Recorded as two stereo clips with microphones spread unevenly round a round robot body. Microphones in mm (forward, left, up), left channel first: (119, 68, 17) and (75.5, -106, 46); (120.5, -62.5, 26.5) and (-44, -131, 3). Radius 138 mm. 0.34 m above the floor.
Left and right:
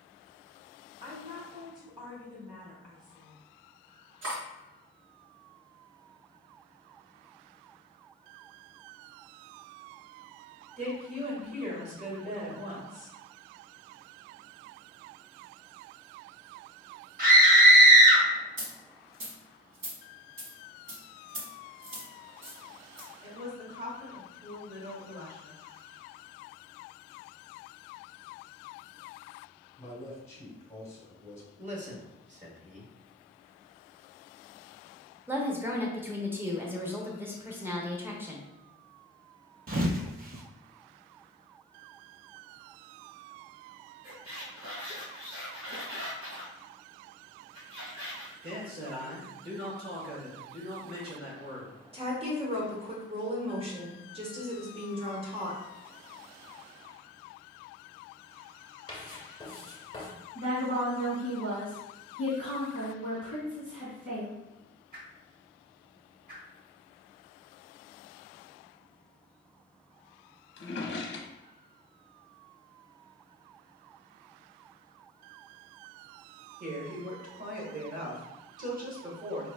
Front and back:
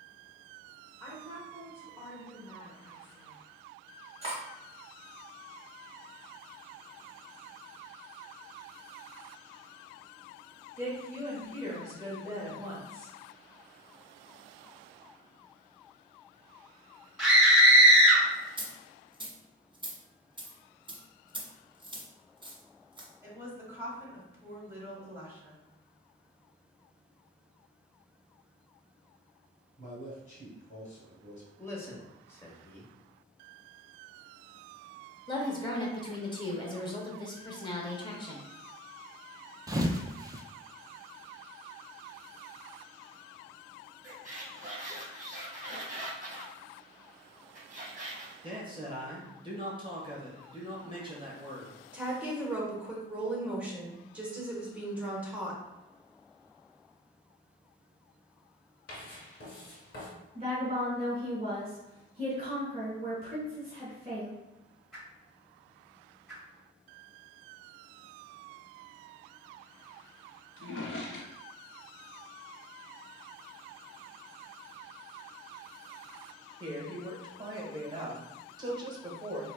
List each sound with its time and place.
1.0 s a woman speaking: 55° right, 1.2 m
4.2 s cutlery clinking: 110° right, 1.3 m
10.8 s a woman speaking: 125° right, 1.5 m
17.2 s a scream: 80° right, 1.5 m
18.6 s a dropped coin: 90° right, 1.1 m
23.2 s a woman speaking: 85° right, 1.8 m
29.8 s a man speaking: 30° left, 1.5 m
31.6 s a man speaking: 60° right, 1.2 m
35.3 s a woman speaking: 15° right, 0.8 m
39.7 s a thud: 80° right, 0.6 m
44.0 s a squeak: 110° right, 1.4 m
48.4 s a man speaking: 115° right, 1.3 m
51.9 s a woman speaking: 115° right, 0.9 m
58.9 s writing: 35° left, 1.6 m
60.4 s a woman speaking: 120° right, 1.4 m
64.9 s a whoosh: 75° right, 1.8 m
70.6 s a drawer: 65° left, 0.7 m
76.6 s a woman speaking: 120° right, 1.0 m